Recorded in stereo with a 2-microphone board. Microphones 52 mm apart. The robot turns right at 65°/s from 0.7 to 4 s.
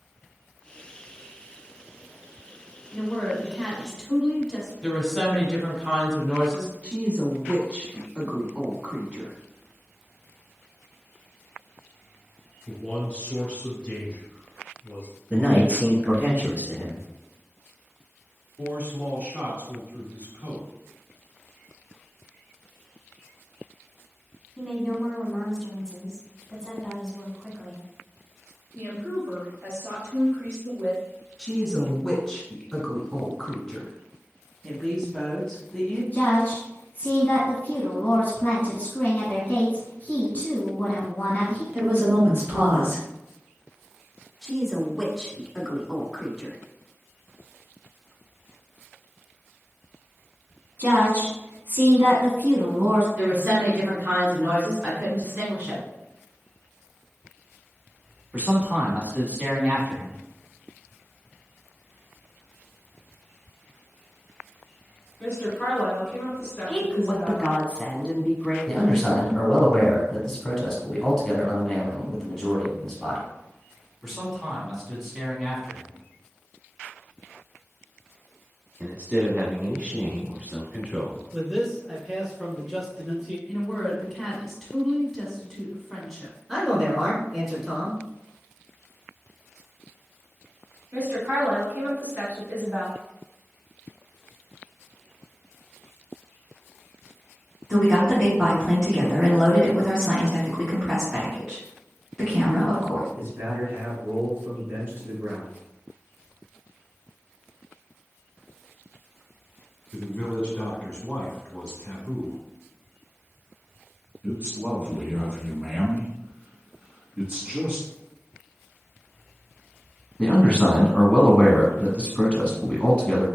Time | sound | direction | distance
2.9 | a woman speaking | 20° left (ahead or behind) | 1.1 m
4.8 | a woman speaking | centre (ahead or behind) | 1.3 m
6.8 | a woman speaking | 20° right (ahead or behind) | 1.0 m
12.7 | a man speaking | 20° left (ahead or behind) | 1.2 m
15.3 | a man speaking | 35° right (ahead or behind) | 1.4 m
18.6 | a man speaking | 35° right (ahead or behind) | 1.3 m
24.6 | a woman speaking | 10° left (ahead or behind) | 1.3 m
28.8 | a woman speaking | 40° right (ahead or behind) | 1.9 m
31.4 | a woman speaking | 5° left (ahead or behind) | 1.4 m
34.6 | a woman speaking | 10° left (ahead or behind) | 1.0 m
36.1 | a woman speaking | 35° left (ahead or behind) | 1.2 m
41.7 | a woman speaking | 45° right (ahead or behind) | 1.8 m
44.4 | a woman speaking | 10° right (ahead or behind) | 1.0 m
50.8 | a woman speaking | 40° right (ahead or behind) | 1.3 m
53.2 | a woman speaking | 30° right (ahead or behind) | 1.8 m
58.3 | a man speaking | 25° right (ahead or behind) | 1.1 m
65.2 | a woman speaking | 5° left (ahead or behind) | 1.7 m
66.7 | a woman speaking | 20° left (ahead or behind) | 1.2 m
68.7 | a man speaking | 5° left (ahead or behind) | 1.2 m
74.0 | a man speaking | 5° right (ahead or behind) | 1.4 m
78.8 | a man speaking | 25° right (ahead or behind) | 1.0 m
81.3 | a man speaking | 5° right (ahead or behind) | 1.6 m
83.5 | a woman speaking | centre (ahead or behind) | 1.1 m
86.5 | a man speaking | 5° right (ahead or behind) | 1.7 m
90.9 | a woman speaking | 35° right (ahead or behind) | 1.3 m
97.7 | a woman speaking | 10° right (ahead or behind) | 1.8 m
103.2 | a man speaking | 50° right (ahead or behind) | 2.0 m
109.9 | a man speaking | 20° left (ahead or behind) | 1.0 m
114.2 | a man speaking | 30° right (ahead or behind) | 1.5 m
120.2 | a man speaking | 25° left (ahead or behind) | 1.2 m